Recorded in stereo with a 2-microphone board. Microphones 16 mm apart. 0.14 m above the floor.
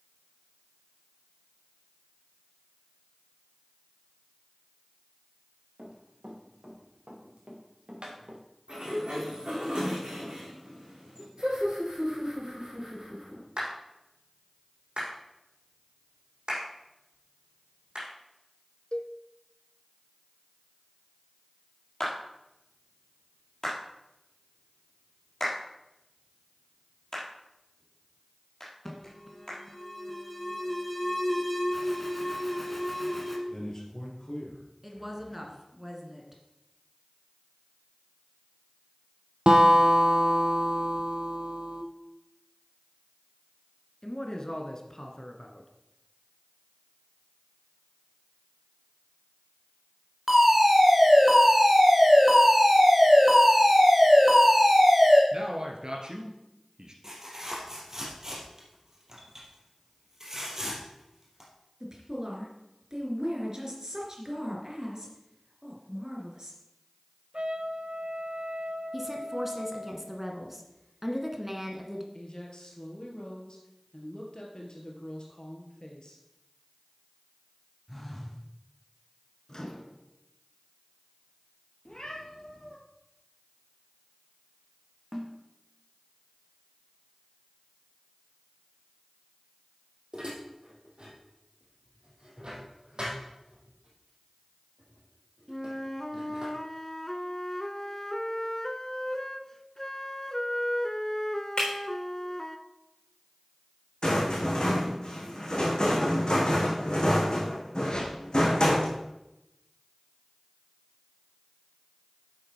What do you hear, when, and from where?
5.8 s running footsteps: 85° right, 5 m; by 8.4 s 70° right (ahead or behind), 3 m
8.7 s a sliding door: 75° right (ahead or behind), 4.5 m
11.4 s laughter: 60° right (ahead or behind), 3.5 m
13.6 s a clap: 75° right (ahead or behind), 5.5 m
18.9 s a cowbell: 80° left, 0.7 m
22.0 s a clap: 35° left (ahead or behind), 3.5 m
28.9 s an alarm: 5° left (ahead or behind), 1.5 m
33.5 s a man speaking: 30° left (ahead or behind), 3 m
34.8 s a woman speaking: 10° right (ahead or behind), 1.9 m
39.5 s a guitar: 75° right (ahead or behind), 1.2 m
44.0 s a man speaking: 45° left (ahead or behind), 1.5 m
50.3 s a fire alarm: 10° right (ahead or behind), 2.5 m
55.3 s a man speaking: 50° right (ahead or behind), 1.9 m
57.0 s tearing paper: 25° right (ahead or behind), 3 m
61.8 s a woman speaking: 35° right (ahead or behind), 2.5 m
67.3 s a trumpet: 80° right, 0.7 m
68.9 s a woman speaking: 15° right (ahead or behind), 1.4 m
72.1 s a woman speaking: 60° left (ahead or behind), 2.5 m
77.9 s a phone buzzing: 5° left (ahead or behind), 2.5 m
79.5 s a microwave: 40° left (ahead or behind), 1.5 m
81.8 s a cat meowing: 55° left (ahead or behind), 1.9 m
85.1 s a snare drum: 35° right (ahead or behind), 2.5 m
90.1 s dishes clattering: 55° right (ahead or behind), 3 m
95.5 s a flute: 30° left (ahead or behind), 0.6 m
101.6 s breaking glass: 80° left, 4 m
104.0 s a rattle: 60° left (ahead or behind), 3 m
107.8 s a whoosh: 55° left (ahead or behind), 1.8 m